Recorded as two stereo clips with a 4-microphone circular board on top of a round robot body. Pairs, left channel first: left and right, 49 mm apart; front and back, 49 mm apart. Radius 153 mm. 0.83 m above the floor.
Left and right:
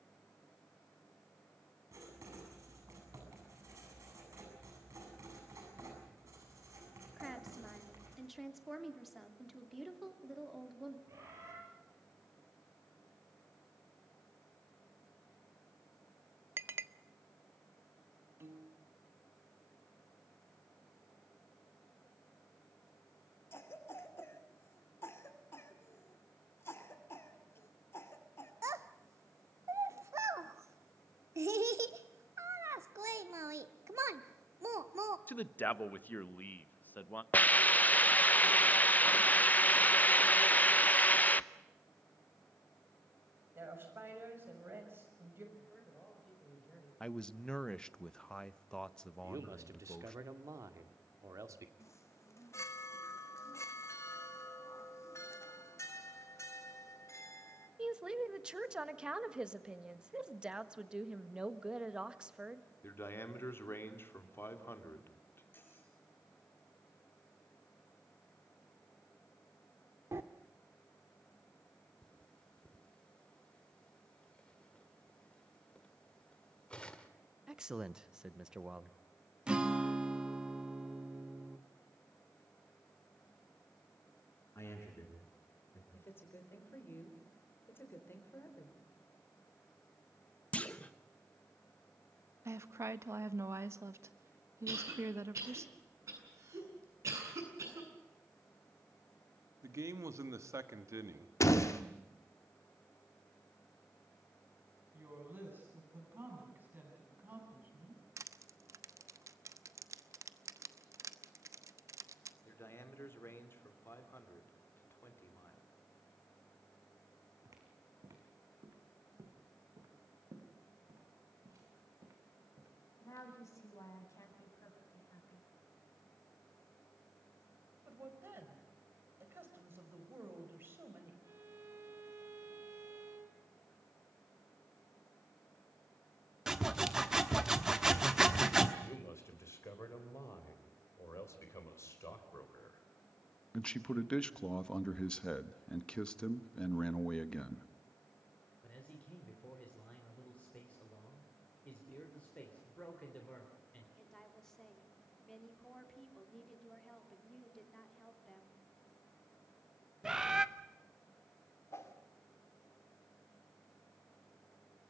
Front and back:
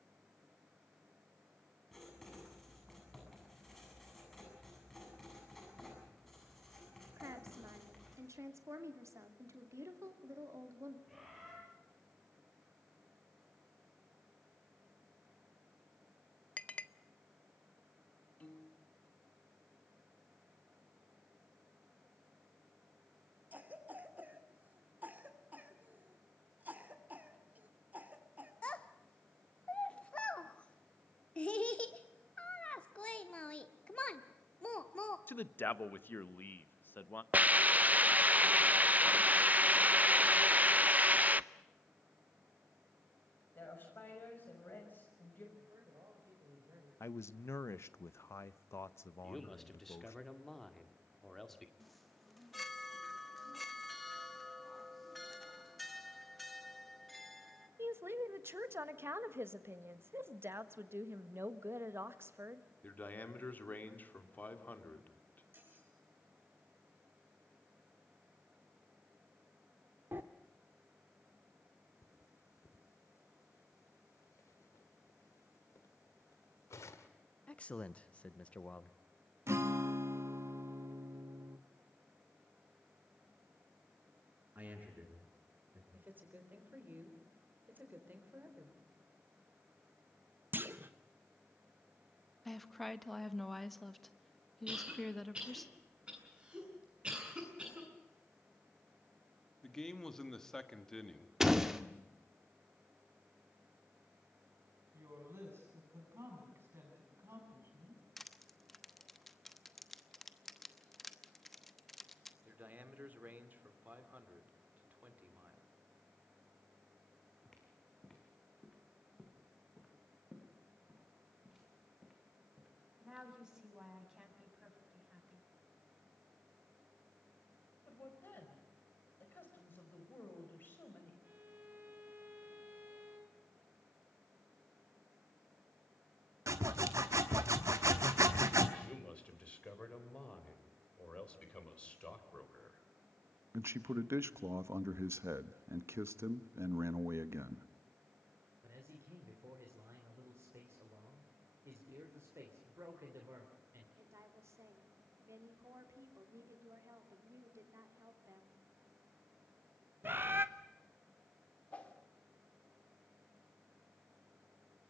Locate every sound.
1.9 s writing: 85° right, 8 m
7.2 s a woman speaking: straight behind, 2.5 m
11.1 s a bird: 95° right, 10 m
16.6 s a clink: 55° right, 0.7 m
18.4 s a piano: 60° right, 2 m
23.5 s a cough: 125° left, 2.5 m
28.6 s a child speaking: 65° right, 1.1 m
35.3 s a man speaking: 40° left, 1.1 m
37.3 s a hiss: 135° left, 0.8 m
43.5 s a woman speaking: 50° right, 6.5 m
45.5 s a man speaking: 170° left, 4.5 m
47.0 s a man speaking: 15° left, 0.8 m
49.2 s a man speaking: 85° right, 1.9 m
51.8 s a chime: 90° left, 2 m
57.8 s a woman speaking: 160° right, 1.6 m
62.8 s a man speaking: 50° left, 3 m
65.5 s cutlery clinking: 140° left, 8.5 m
70.1 s breathing: 130° right, 0.8 m
72.0 s cutlery clinking: 20° left, 1.9 m
77.5 s a man speaking: 30° right, 0.9 m
79.5 s a guitar: 160° right, 1.6 m
84.5 s a man speaking: 135° left, 9 m
85.9 s a woman speaking: 130° left, 4 m
90.5 s a clunk: 150° left, 1.3 m
92.5 s a woman speaking: 85° right, 1.4 m
94.7 s a cough: 110° right, 8 m
99.6 s a man speaking: 80° right, 1.5 m
101.4 s a door slam: 100° left, 1.7 m
104.9 s a woman speaking: 140° right, 7 m
108.2 s crushing: 85° right, 1.1 m
112.5 s a man speaking: 130° left, 3 m
117.5 s footsteps: 80° right, 2.5 m; by 123.2 s 100° right, 6.5 m
123.0 s a woman speaking: 105° left, 6.5 m
127.8 s a woman speaking: 50° right, 4.5 m
131.2 s a violin: 125° right, 2.0 m
136.5 s sawing: 170° right, 1.1 m
138.8 s a man speaking: 65° left, 4 m
143.5 s a man speaking: 160° left, 1.0 m
148.6 s a man speaking: 155° left, 3 m
154.0 s a woman speaking: 170° left, 3 m
160.0 s a bird: 165° right, 1.3 m
161.7 s a whoosh: 60° left, 2.5 m